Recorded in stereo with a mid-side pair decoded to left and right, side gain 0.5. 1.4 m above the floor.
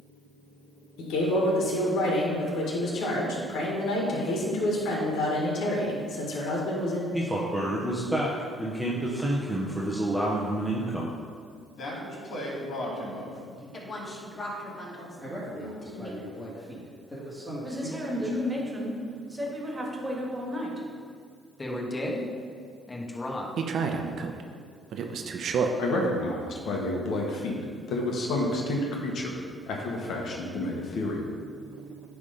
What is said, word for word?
He gave over the sealed writing with which he was charged, praying the knight to hasten to his friend without any tarrying, since her husband was in... He thought Bernard was back, and came to thank him for his allowing him an income. That which plague robbed him of. At once she dropped her bundles. However, it was by your white feet that the sun... Missus Herondon, the matron, said we would have to wait up all night. They were dead and drawn. He tried on the coat, but it was too short. I recognized by their white feet that it was some extinct creature, after the fashion of the Megatherium.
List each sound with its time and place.
1.0 s a man speaking: 70° left, 1.8 m
7.1 s a man speaking: straight ahead, 1.1 m
11.8 s a man speaking: 55° left, 2.5 m
13.7 s a woman speaking: 35° left, 2.5 m
15.2 s a man speaking: 10° left, 2 m
17.6 s a woman speaking: 15° right, 2 m
21.6 s a man speaking: 25° left, 1.5 m
23.6 s a man speaking: 55° right, 0.8 m
25.8 s a man speaking: 65° left, 1.3 m